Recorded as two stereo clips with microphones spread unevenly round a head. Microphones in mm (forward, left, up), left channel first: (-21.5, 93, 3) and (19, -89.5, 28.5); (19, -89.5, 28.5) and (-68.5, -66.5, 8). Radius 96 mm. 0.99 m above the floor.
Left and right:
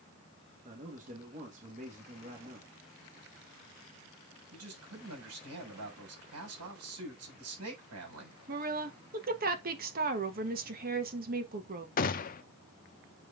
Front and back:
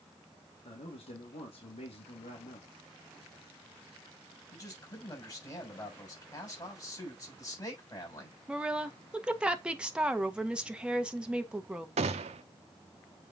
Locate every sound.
0.7 s a man speaking: 20° right, 2 m
4.5 s a man speaking: 65° right, 6.5 m
8.5 s a woman speaking: 120° right, 1.5 m
12.0 s a gunshot: 150° left, 0.7 m